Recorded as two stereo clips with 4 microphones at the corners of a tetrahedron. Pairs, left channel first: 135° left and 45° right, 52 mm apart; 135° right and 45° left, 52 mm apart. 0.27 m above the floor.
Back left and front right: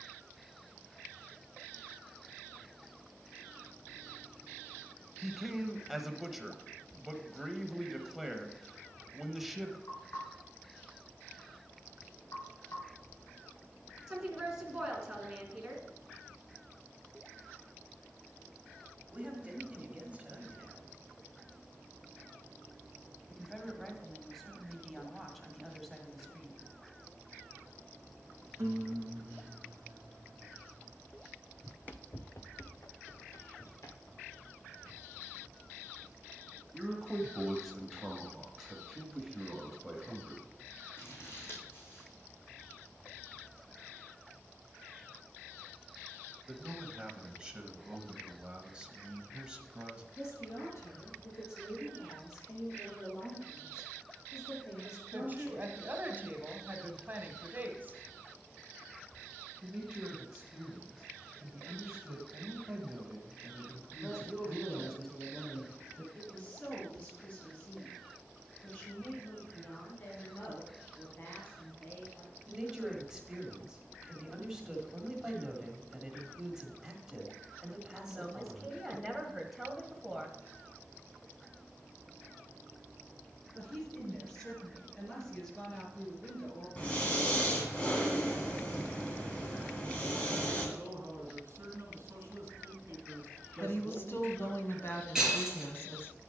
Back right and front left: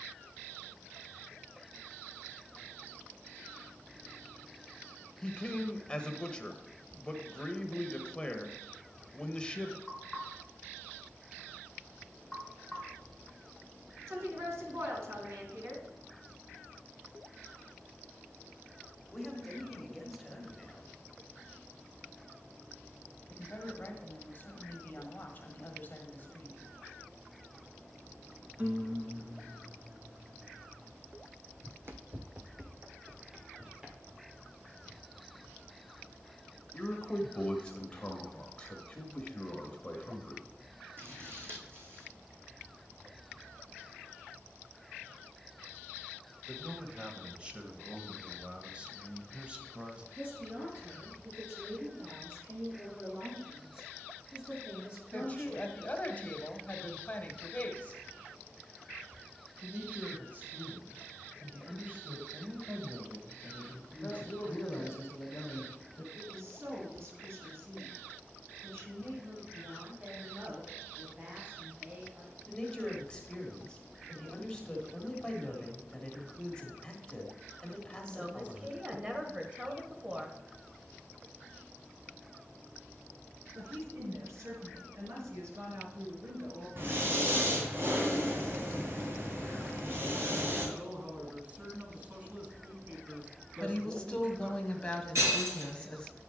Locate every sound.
5.2 s a man speaking: 125° right, 0.9 m
9.9 s knocking: 140° left, 3 m
14.1 s a woman speaking: 30° left, 2.5 m
19.1 s a man speaking: 40° right, 1.7 m
23.3 s a woman speaking: 140° right, 1.7 m
28.6 s a guitar: 10° right, 3 m
31.6 s running footsteps: 60° left, 0.6 m; by 36.6 s 125° left, 4.5 m
36.7 s a man speaking: 130° right, 1.4 m
41.0 s scissors: 90° left, 3 m
46.5 s a man speaking: 5° left, 1.2 m
50.2 s a woman speaking: 105° left, 4.5 m
55.1 s a woman speaking: 85° right, 1.3 m
59.6 s a man speaking: 20° left, 1.4 m
64.0 s a man speaking: 140° right, 1.8 m
66.2 s a woman speaking: 70° left, 3.5 m
69.5 s a woman speaking: 105° left, 1.9 m
72.5 s a man speaking: 100° right, 1.6 m
78.1 s a woman speaking: 45° left, 1.1 m
83.5 s a woman speaking: 60° left, 4 m
86.8 s breathing: 75° left, 2.5 m
90.8 s a man speaking: 10° right, 3.5 m
93.6 s a woman speaking: 155° left, 1.5 m
95.2 s breaking glass: 30° left, 3 m